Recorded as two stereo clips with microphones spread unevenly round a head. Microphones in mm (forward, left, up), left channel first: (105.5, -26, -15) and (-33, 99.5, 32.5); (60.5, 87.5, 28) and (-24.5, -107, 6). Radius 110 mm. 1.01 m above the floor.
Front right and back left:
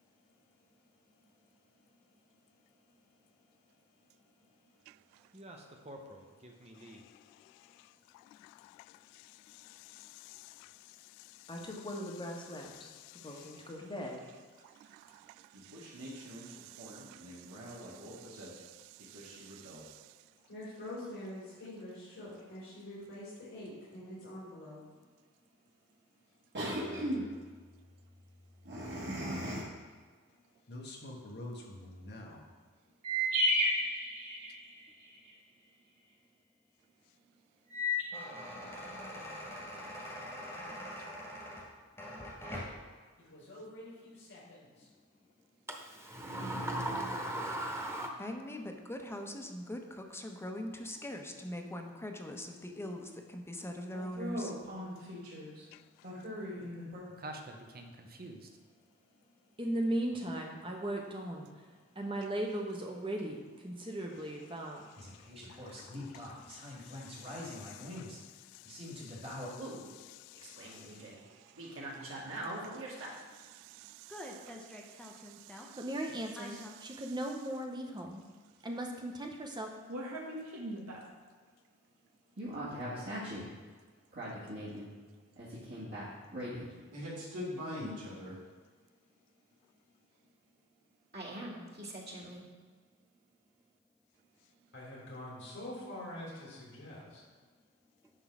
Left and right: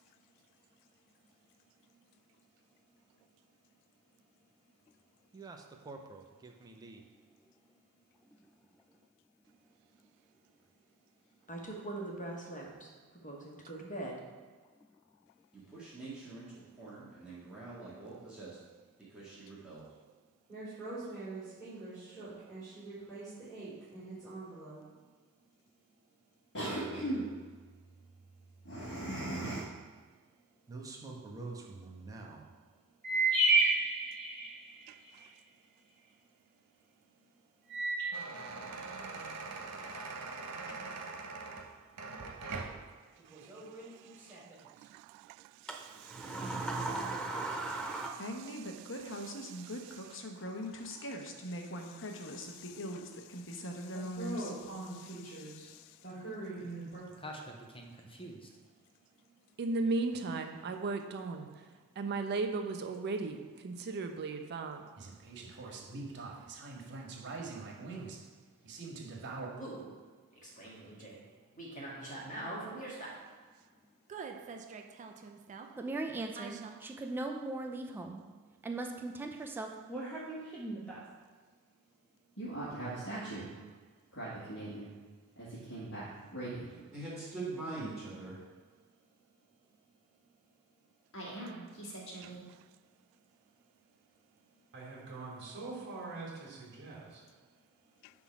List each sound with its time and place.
5.3 s a man speaking: 165° right, 0.8 m
11.5 s a woman speaking: 15° left, 1.5 m
15.5 s a man speaking: 160° left, 1.8 m
20.5 s a woman speaking: 25° right, 3.5 m
26.6 s a cough: 105° left, 1.7 m
30.7 s a man speaking: 45° right, 1.6 m
33.0 s a bird: 150° left, 3.5 m
38.1 s a squeak: 125° right, 1.9 m
43.2 s a man speaking: 30° right, 4 m
45.7 s a sliding door: 135° left, 0.7 m
48.2 s a woman speaking: 35° left, 1.0 m
53.9 s a woman speaking: 115° left, 3.5 m
57.1 s a man speaking: 125° left, 0.9 m
59.6 s a woman speaking: 150° right, 0.8 m
65.0 s a man speaking: 155° right, 1.8 m
69.6 s a man speaking: 125° left, 2.5 m
74.1 s a woman speaking: 105° right, 0.8 m
75.8 s a woman speaking: 150° right, 0.7 m
79.9 s a woman speaking: 150° left, 1.1 m
82.4 s a man speaking: 100° left, 1.9 m
86.9 s a man speaking: 160° left, 4 m
91.1 s a woman speaking: 100° left, 2 m
94.7 s a man speaking: 75° right, 3 m